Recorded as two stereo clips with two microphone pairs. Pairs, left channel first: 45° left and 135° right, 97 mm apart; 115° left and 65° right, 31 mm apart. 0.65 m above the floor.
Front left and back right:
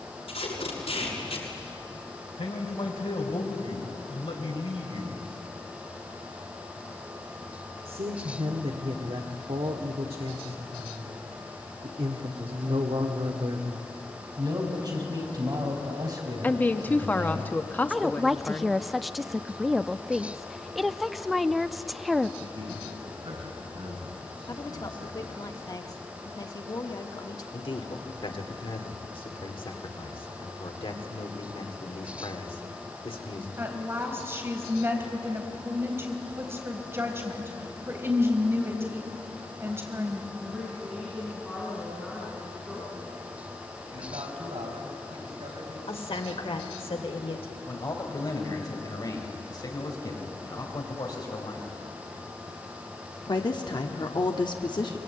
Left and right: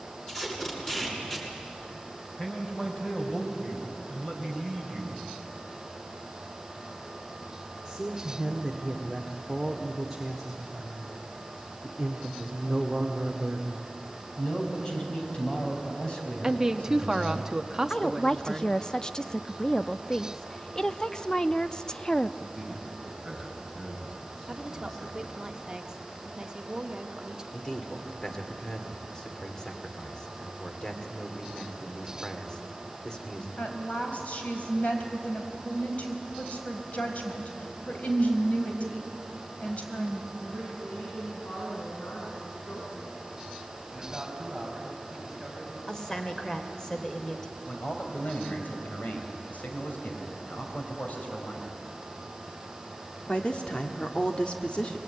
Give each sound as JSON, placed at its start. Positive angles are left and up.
{"t": 0.3, "sound": "tape being pulled", "azimuth_deg": 45, "distance_m": 6.0}
{"t": 2.4, "sound": "a man speaking", "azimuth_deg": 60, "distance_m": 3.5}
{"t": 7.8, "sound": "a man speaking", "azimuth_deg": -140, "distance_m": 1.6}
{"t": 14.4, "sound": "a man speaking", "azimuth_deg": 180, "distance_m": 4.5}
{"t": 16.4, "sound": "a woman speaking", "azimuth_deg": -5, "distance_m": 1.1}
{"t": 17.9, "sound": "a woman speaking", "azimuth_deg": 140, "distance_m": 0.6}
{"t": 22.4, "sound": "a man speaking", "azimuth_deg": -165, "distance_m": 7.0}
{"t": 24.5, "sound": "a woman speaking", "azimuth_deg": 5, "distance_m": 1.5}
{"t": 27.5, "sound": "a man speaking", "azimuth_deg": 60, "distance_m": 2.5}
{"t": 33.6, "sound": "a woman speaking", "azimuth_deg": 160, "distance_m": 3.5}
{"t": 40.4, "sound": "a woman speaking", "azimuth_deg": 135, "distance_m": 5.5}
{"t": 43.9, "sound": "a man speaking", "azimuth_deg": -150, "distance_m": 4.0}
{"t": 45.9, "sound": "a woman speaking", "azimuth_deg": 55, "distance_m": 2.5}
{"t": 47.7, "sound": "a man speaking", "azimuth_deg": 90, "distance_m": 4.0}
{"t": 53.3, "sound": "a woman speaking", "azimuth_deg": 75, "distance_m": 1.2}